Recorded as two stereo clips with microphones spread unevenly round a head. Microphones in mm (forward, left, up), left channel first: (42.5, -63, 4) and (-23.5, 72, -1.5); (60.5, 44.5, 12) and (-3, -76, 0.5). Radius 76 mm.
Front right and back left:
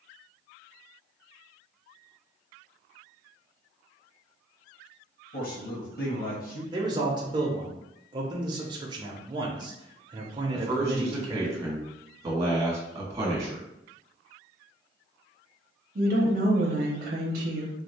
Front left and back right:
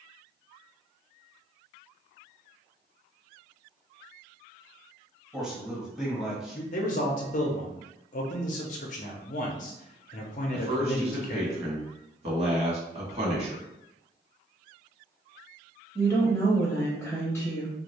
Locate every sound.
5.3 s a man speaking: 30° right, 1.4 m
6.7 s a man speaking: 65° left, 0.6 m
10.5 s a man speaking: 170° right, 1.1 m
15.9 s a woman speaking: 140° left, 0.7 m